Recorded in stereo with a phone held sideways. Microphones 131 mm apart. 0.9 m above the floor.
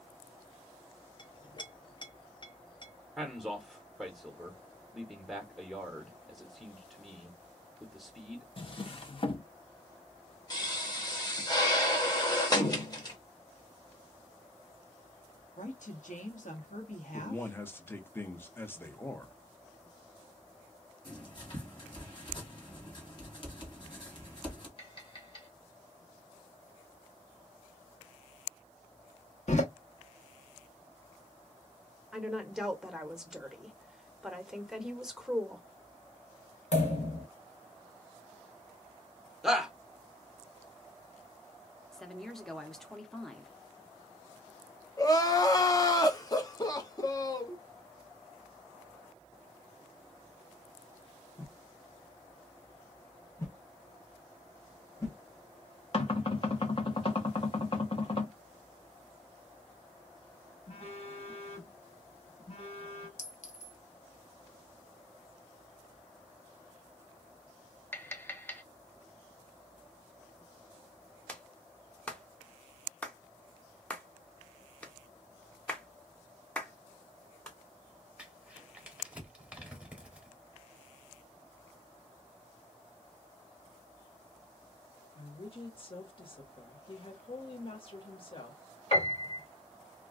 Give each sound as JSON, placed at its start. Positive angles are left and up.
{"t": 1.2, "sound": "a clink", "side_deg": 35, "distance_m": 0.6}
{"t": 3.2, "sound": "a man speaking", "side_deg": 0, "distance_m": 0.8}
{"t": 8.6, "sound": "a drawer", "side_deg": 45, "distance_m": 0.5}
{"t": 10.5, "sound": "a pop", "side_deg": 30, "distance_m": 0.9}
{"t": 15.6, "sound": "a woman speaking", "side_deg": 70, "distance_m": 1.1}
{"t": 17.1, "sound": "a man speaking", "side_deg": 15, "distance_m": 0.6}
{"t": 21.1, "sound": "writing", "side_deg": 40, "distance_m": 1.5}
{"t": 24.8, "sound": "tapping", "side_deg": 40, "distance_m": 1.3}
{"t": 29.5, "sound": "a door slam", "side_deg": 60, "distance_m": 0.9}
{"t": 32.1, "sound": "a woman speaking", "side_deg": -5, "distance_m": 0.8}
{"t": 36.7, "sound": "a pop", "side_deg": 55, "distance_m": 1.7}
{"t": 39.4, "sound": "a shout", "side_deg": -5, "distance_m": 0.8}
{"t": 41.9, "sound": "a woman speaking", "side_deg": 5, "distance_m": 0.7}
{"t": 45.0, "sound": "crying", "side_deg": 30, "distance_m": 0.6}
{"t": 51.4, "sound": "a whoosh", "side_deg": 20, "distance_m": 0.7}
{"t": 55.9, "sound": "knocking", "side_deg": 45, "distance_m": 0.8}
{"t": 60.7, "sound": "a phone buzzing", "side_deg": 50, "distance_m": 1.2}
{"t": 63.2, "sound": "a clink", "side_deg": 65, "distance_m": 0.7}
{"t": 67.9, "sound": "tapping", "side_deg": 15, "distance_m": 0.6}
{"t": 71.3, "sound": "a clap", "side_deg": 10, "distance_m": 0.7}
{"t": 78.2, "sound": "crumpling", "side_deg": -10, "distance_m": 0.9}
{"t": 85.2, "sound": "a woman speaking", "side_deg": 40, "distance_m": 1.2}
{"t": 88.9, "sound": "a piano", "side_deg": 50, "distance_m": 1.6}